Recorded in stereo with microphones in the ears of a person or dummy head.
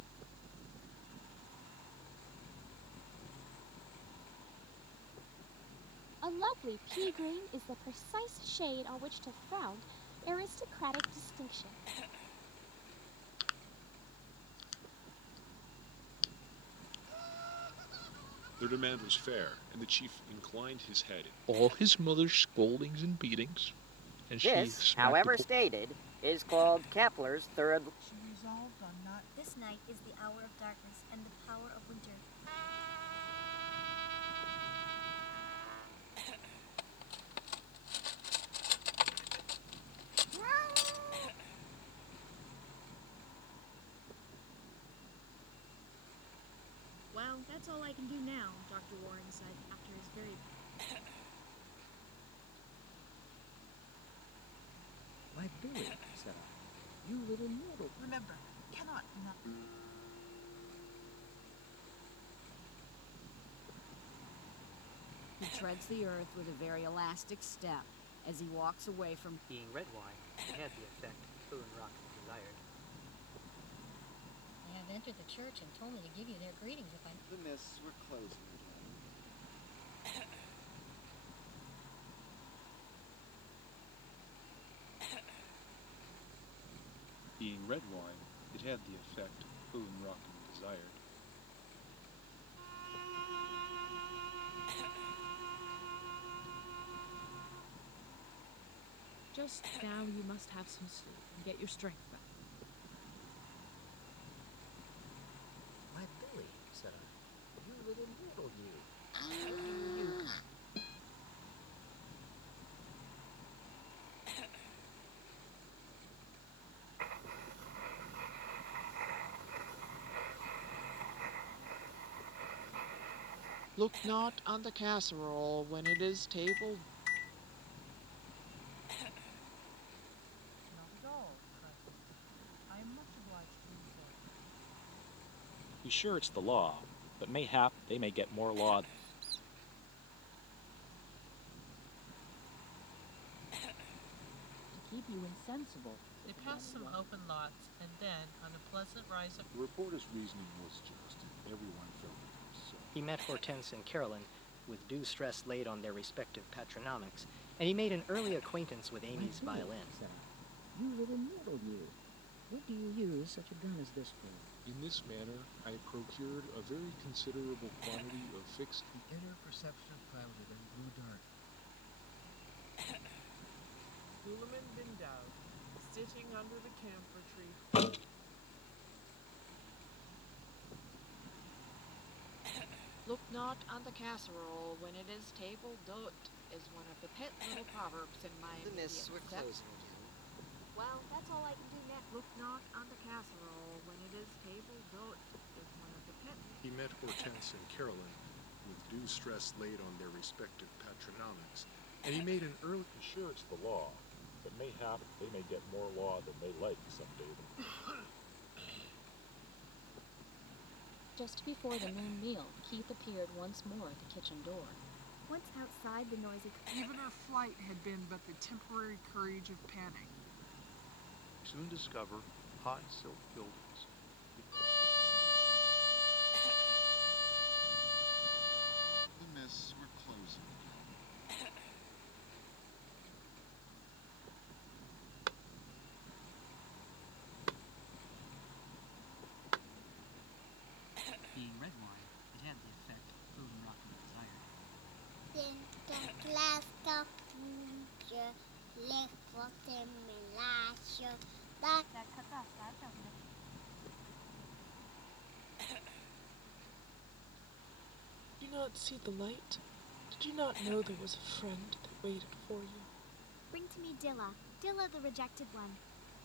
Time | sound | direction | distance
6.2 | a woman speaking | 15° right (ahead or behind) | ?
10.9 | a pop | 85° left | ?
17.1 | laughter | 75° right (ahead or behind) | ?
18.6 | a man speaking | 50° right (ahead or behind) | ?
21.5 | a man speaking | 45° right (ahead or behind) | ?
24.4 | a man speaking | 10° right (ahead or behind) | ?
28.0 | a woman speaking | 55° left (ahead or behind) | ?
29.4 | a woman speaking | 60° left (ahead or behind) | ?
32.5 | a trumpet | 70° right (ahead or behind) | ?
36.8 | cutlery clinking | 45° left (ahead or behind) | ?
40.3 | a cat meowing | 45° right (ahead or behind) | ?
47.1 | a woman speaking | 30° right (ahead or behind) | ?
55.3 | a man speaking | 55° left (ahead or behind) | ?
58.0 | a woman speaking | 90° left | ?
59.4 | a guitar | 70° left (ahead or behind) | ?
65.4 | a woman speaking | 70° left (ahead or behind) | ?
69.5 | a man speaking | centre (ahead or behind) | ?
74.6 | a woman speaking | 30° left (ahead or behind) | ?
77.3 | a man speaking | 45° left (ahead or behind) | ?
87.4 | a man speaking | 35° left (ahead or behind) | ?
92.6 | a violin | 55° right (ahead or behind) | ?
99.3 | a woman speaking | 60° left (ahead or behind) | ?
105.9 | a man speaking | 85° left | ?
109.1 | a blender | 25° left (ahead or behind) | ?
110.8 | a guitar | 50° left (ahead or behind) | ?
117.0 | writing | 50° right (ahead or behind) | ?
123.8 | a woman speaking | 30° right (ahead or behind) | ?
125.8 | a microwave | 65° left (ahead or behind) | ?
130.7 | a woman speaking | 60° right (ahead or behind) | ?
135.8 | a man speaking | 30° left (ahead or behind) | ?
139.0 | a squeak | 40° right (ahead or behind) | ?
144.7 | a man speaking | 25° left (ahead or behind) | ?
146.3 | a woman speaking | 90° right | ?
149.5 | a man speaking | 20° right (ahead or behind) | ?
152.9 | a man speaking | 5° left (ahead or behind) | ?
159.1 | a man speaking | 60° right (ahead or behind) | ?
164.7 | a man speaking | 25° right (ahead or behind) | ?
168.9 | a man speaking | 80° left | ?
174.2 | a woman speaking | 45° right (ahead or behind) | ?
177.7 | a crack | 35° left (ahead or behind) | ?
183.1 | a woman speaking | centre (ahead or behind) | ?
188.6 | a man speaking | 65° right (ahead or behind) | ?
190.8 | a woman speaking | 85° right | ?
192.1 | a woman speaking | 10° right (ahead or behind) | ?
196.6 | a man speaking | 60° left (ahead or behind) | ?
202.9 | a man speaking | 35° left (ahead or behind) | ?
207.6 | a cough | 10° right (ahead or behind) | ?
211.2 | a woman speaking | 20° left (ahead or behind) | ?
215.3 | a woman speaking | 75° left (ahead or behind) | ?
216.7 | a woman speaking | 50° right (ahead or behind) | ?
221.4 | a man speaking | 10° left (ahead or behind) | ?
224.5 | a violin | 15° left (ahead or behind) | ?
229.2 | a man speaking | 70° left (ahead or behind) | ?
235.3 | a clap | 65° right (ahead or behind) | ?
241.3 | a man speaking | 85° left | ?
245.3 | singing | 50° right (ahead or behind) | ?
251.9 | a woman speaking | 5° left (ahead or behind) | ?
258.4 | a woman speaking | 30° right (ahead or behind) | ?
263.5 | a woman speaking | 75° left (ahead or behind) | ?